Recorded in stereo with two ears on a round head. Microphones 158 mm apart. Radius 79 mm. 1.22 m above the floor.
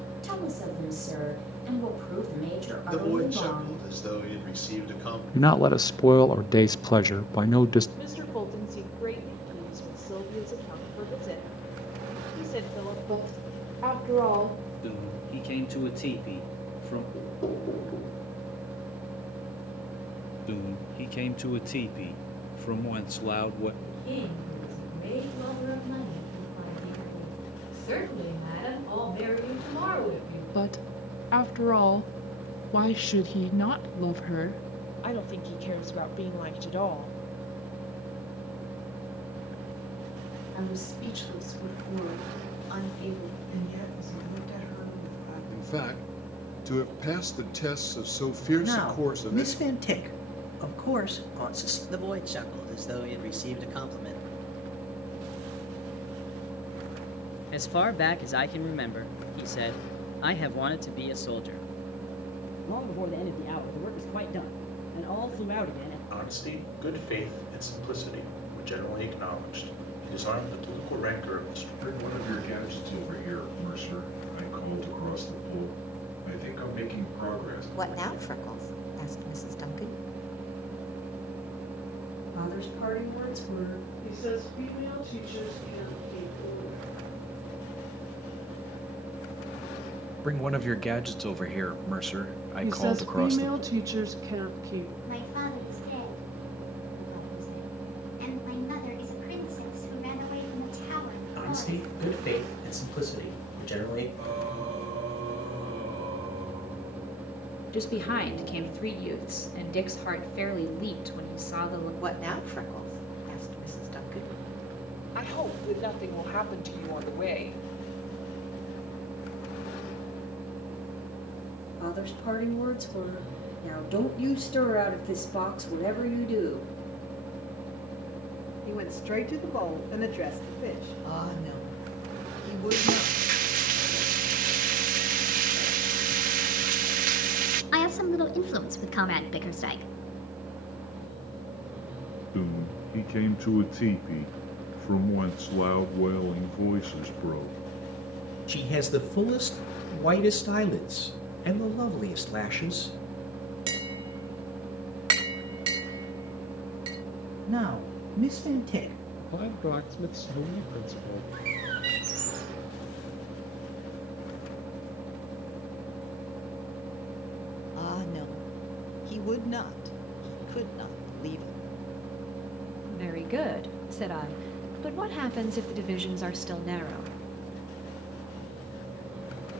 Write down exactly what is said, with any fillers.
Tell us of them, sir, and we'll prove the major utterly wrong. The boy chuckled as though he had received a compliment. Do not let us spoil our day's pleasure by no dis- Mister Fulton seemed greatly pleased with Sylvia's account of her visit. He said Philip, but after all... Soon he came to a teepee from... Soon he came to a teepee from whence loud what... King, who is a great lover of money, replied eagerly. Certainly, madam, I'll marry you tomorrow if you... But, after all, why should he not love her? I don't think he cares about being liked at all. I was speechless with worry, unable, and yet as I looked at her with... In fact, to have passed the tests of so fierce now, a course of... Miss Van Tyck, of course, Aunt... The boy chuckled as though he had received a compliment. As far back as I can remember, he said, I have wanted to be a soldier. Long before the end of the hour, the work was quite done, and all flew out again. Honesty, good faith, and simplicity were generally acknowledged. He disarmed the political rancor of the street. One of your gadgets over here, Mercer. I called across the pole. I think I'm making progress. What now, Freckles? Asked Missus Duncan. Father's parting words were, he says female teachers can't keep order. Bring one of your gadgets over here, Mercer. I he called says across female the... teachers can't keep. My father is dead, and my mother is a princess who ran away from the tower. Honesty, good faith, and simplicity were generally... Just behind came three youths, and Dick's heart fairly leaped when he saw the... What now, Freckles? Asked Missus Duncan. I hope that nothing will happen to you on the way. Father's parting words were, now don't you stir out of this box, whatever you do. He went straight to the bowl and addressed the fish. Ah, uh, no. He would not. I have some little influence with Comrade Bickerstike. Soon he came to a teepee, from whence loud wailing voices broke. She has the fullest, whitest eyelids, and the loveliest lashes. Now, Miss Van Tyck. Applied blacksmith's only principle. Ah, no. He would not. He could not believe it. Very good, said I. But what happens if the divisions are still narrow?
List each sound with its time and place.
0.2 s a woman speaking: centre (ahead or behind), 7 m
2.9 s a man speaking: 10° left (ahead or behind), 4.5 m
5.3 s a man speaking: 20° left (ahead or behind), 0.5 m
8.0 s a woman speaking: 20° left (ahead or behind), 1.5 m
13.1 s a woman speaking: 10° right (ahead or behind), 3.5 m
14.8 s a man speaking: 55° left (ahead or behind), 2.5 m
17.1 s knocking: 50° left (ahead or behind), 3 m
20.5 s a man speaking: 50° left (ahead or behind), 0.6 m
23.8 s a woman speaking: 70° left (ahead or behind), 7.5 m
30.5 s a woman speaking: 75° left (ahead or behind), 0.7 m
35.0 s a woman speaking: 35° left (ahead or behind), 1.0 m
40.5 s a woman speaking: 65° left (ahead or behind), 9 m
43.5 s a woman speaking: 45° left (ahead or behind), 9.5 m
45.5 s a man speaking: 20° left (ahead or behind), 1.4 m
48.6 s a man speaking: 65° left (ahead or behind), 2 m
51.9 s a man speaking: 5° right (ahead or behind), 1.8 m
57.5 s a man speaking: 65° left (ahead or behind), 0.6 m
62.7 s a man speaking: 45° left (ahead or behind), 0.9 m
66.1 s a man speaking: 80° left, 5 m
71.8 s a man speaking: 55° left (ahead or behind), 9.5 m
77.8 s a woman speaking: 20° left (ahead or behind), 1.5 m
82.3 s a woman speaking: 65° left (ahead or behind), 10 m
84.0 s a woman speaking: 45° left (ahead or behind), 5 m
90.2 s a man speaking: centre (ahead or behind), 1.1 m
92.6 s a woman speaking: 20° right (ahead or behind), 1.7 m
95.1 s a man speaking: 50° left (ahead or behind), 8 m
101.3 s a man speaking: 55° left (ahead or behind), 7 m
104.2 s singing: 25° right (ahead or behind), 5 m
107.7 s a woman speaking: 60° left (ahead or behind), 2.5 m
112.0 s a woman speaking: 10° left (ahead or behind), 4 m
115.2 s a woman speaking: 55° left (ahead or behind), 3.5 m
121.8 s a woman speaking: 30° left (ahead or behind), 3 m
128.7 s a woman speaking: 45° left (ahead or behind), 2 m
131.0 s a woman speaking: 35° left (ahead or behind), 6 m
132.7 s frying: 50° right (ahead or behind), 0.5 m
137.7 s a woman speaking: 75° left (ahead or behind), 1.3 m
142.3 s a man speaking: 80° left, 0.6 m
148.5 s a man speaking: 70° left (ahead or behind), 1.6 m
153.7 s tapping: 30° right (ahead or behind), 3.5 m
157.5 s a man speaking: 25° right (ahead or behind), 1.7 m
159.2 s a man speaking: 60° left (ahead or behind), 0.7 m
161.3 s a bird: 45° right (ahead or behind), 2.5 m
167.8 s a woman speaking: 40° left (ahead or behind), 0.7 m
172.9 s a woman speaking: 5° right (ahead or behind), 1.5 m